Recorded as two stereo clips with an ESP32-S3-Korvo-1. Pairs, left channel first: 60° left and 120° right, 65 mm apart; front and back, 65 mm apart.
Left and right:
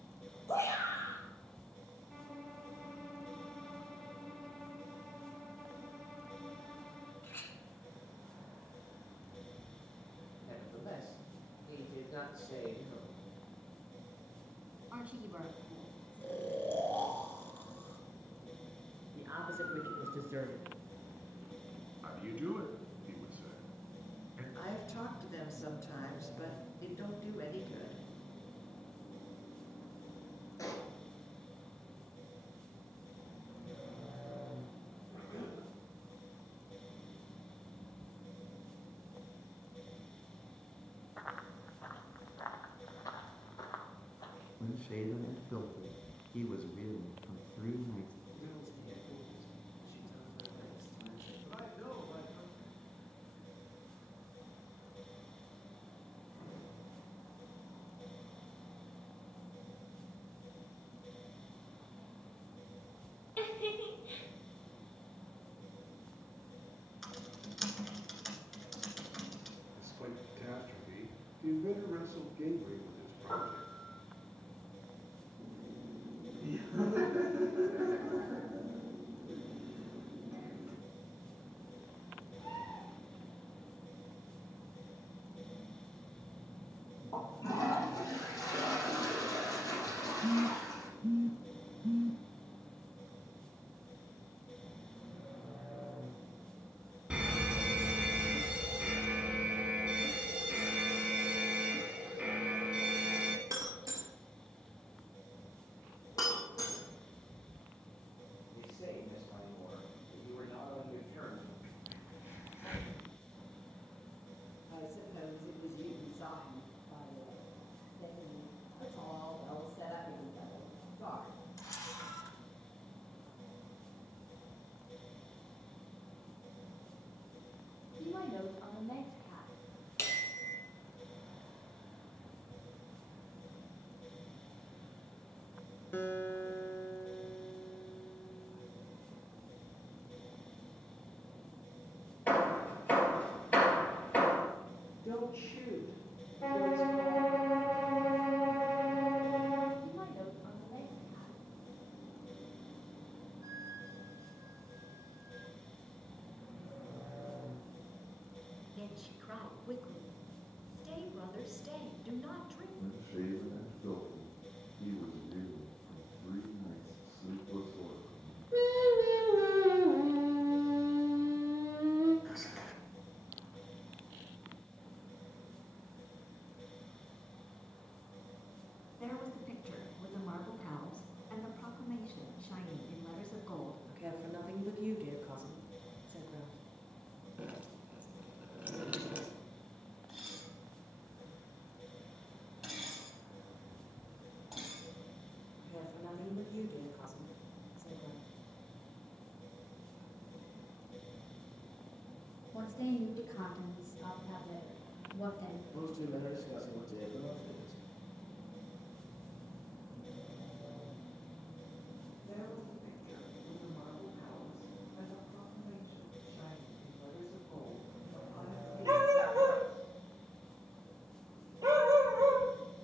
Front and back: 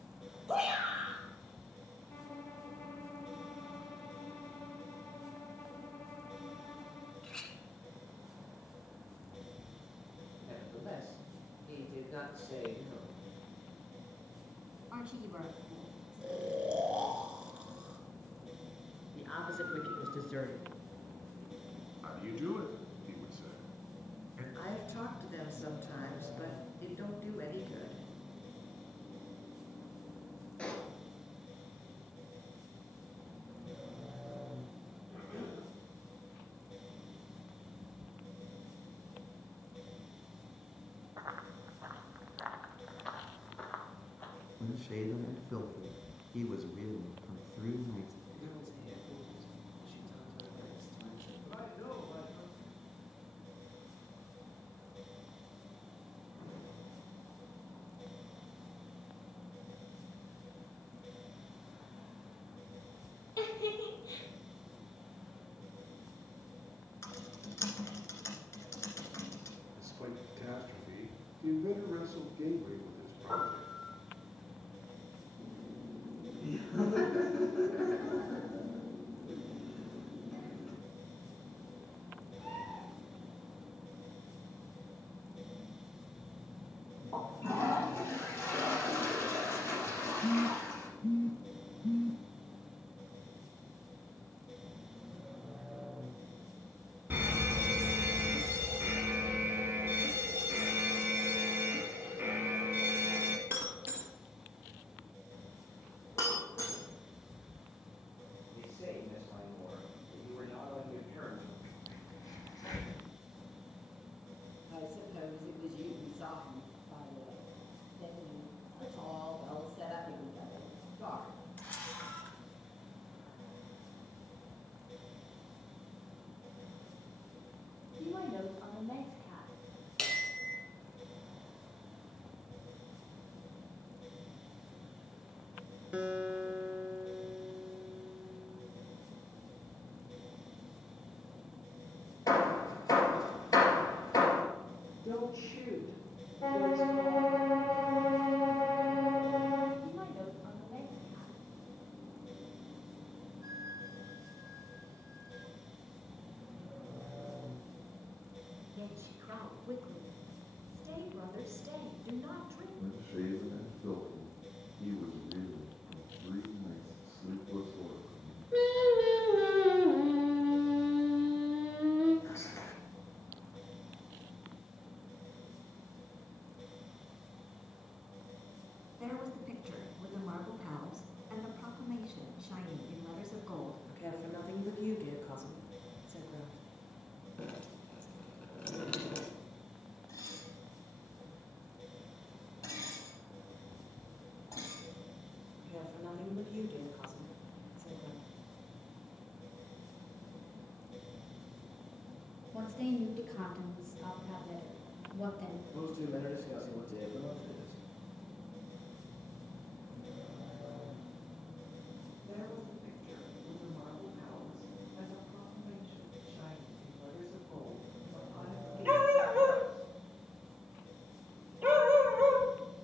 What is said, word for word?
Nevertheless, he did not stay at home. Archie, you are a fool. The opposite wicket was deserted. How do you do it, he would say. And I've talked to them sometimes, but it don't do any good. Unshaven and filthy, he was reeling from three nights. I know, but despite the catastrophe, the inventor wrestled gamely with his project. Don't shoot. Don't my notes on the next cat. Then she cried quickly, "Stay, brother, stay. Do not drink." Unshaven and filthy, he was reeling from three nights of sleepless work. There was the picture with the marble palace and the proclamation shining in letters of gold. I care for nothing but you, dear cousin, said Ralph. I care for nothing but you, dear cousin, said Ralph. Once they knew the contents of that letter, what then? Those two men are discussing what day of the month it is. There was the picture with the marble palace and the proclamation shining in letters of gold behind the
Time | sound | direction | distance
0.5 | a shout | 95° left | 4.5 m
2.1 | a violin | 30° right | 1.7 m
7.2 | a clink | 75° left | 1.1 m
10.4 | a man speaking | 70° left | 6 m
14.9 | a woman speaking | 140° right | 1.3 m
16.2 | snoring | 110° left | 1.4 m
19.1 | a man speaking | 80° right | 2 m
22.0 | a man speaking | 135° right | 1.6 m
24.6 | a woman speaking | 40° left | 2.5 m
30.6 | a pop | 70° left | 1.8 m
35.1 | a cough | 70° left | 4.5 m
41.2 | running footsteps | 155° left | 1.1 m
44.6 | a man speaking | 100° left | 1.1 m
48.3 | a man speaking | 85° left | 5.5 m
51.4 | a man speaking | 5° right | 2 m
56.4 | an explosion | 40° left | 3 m
63.4 | a giggle | straight ahead | 1.6 m
67.0 | typing on a keyboard | 25° right | 1.7 m
69.8 | a man speaking | 150° right | 2 m
73.3 | a piano | 90° left | 4.5 m
75.4 | laughter | 75° right | 1.4 m
82.4 | a bird | 50° left | 3.5 m
87.1 | a toilet flushing | 45° left | 4.5 m
90.2 | a phone buzzing | 60° right | 2.5 m
97.1 | a fire alarm | straight behind | 2 m
103.5 | breaking glass | 130° right | 2.0 m
106.1 | breaking glass | 45° left | 3.5 m
108.5 | a man speaking | 40° left | 4.5 m
111.6 | a crack | 10° left | 3.5 m
114.7 | a woman speaking | 100° left | 5.5 m
121.6 | a camera shutter | 60° left | 2 m
128.0 | a woman speaking | 45° left | 4.5 m
130.0 | a bell | 75° left | 1.6 m
135.9 | a guitar | 115° left | 0.7 m
142.3 | hammering | straight ahead | 2.5 m
145.0 | a woman speaking | 25° left | 3.5 m
146.4 | a violin | 20° left | 3.5 m
149.8 | a woman speaking | 70° left | 5 m
153.4 | a flute | 145° right | 1.9 m
158.7 | a woman speaking | 155° left | 2.0 m
162.8 | a man speaking | 80° left | 5 m
168.5 | singing | 105° right | 2 m
172.2 | whispering | 30° right | 3 m
179.0 | a woman speaking | 115° left | 1.3 m
183.9 | a woman speaking | 55° right | 2.5 m
187.4 | dripping | 65° right | 1.7 m
190.1 | dishes clattering | 35° right | 3.5 m
195.6 | a woman speaking | 100° left | 3.5 m
202.5 | a woman speaking | 80° left | 4 m
205.7 | a man speaking | 55° left | 5 m
212.3 | a woman speaking | 100° left | 3.5 m
218.8 | a dog barking | 120° right | 1.8 m